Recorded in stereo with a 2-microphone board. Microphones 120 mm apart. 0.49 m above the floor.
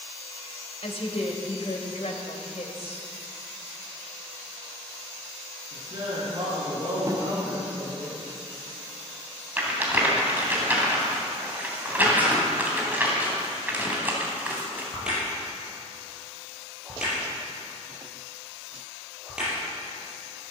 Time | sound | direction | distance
0.8 | a woman speaking | 60° left (ahead or behind) | 1.9 m
5.7 | a man speaking | 35° right (ahead or behind) | 6.5 m
7.1 | a snare drum | 35° right (ahead or behind) | 2.5 m
9.6 | a rattle | 15° right (ahead or behind) | 3 m
14.9 | a crack | 10° right (ahead or behind) | 6 m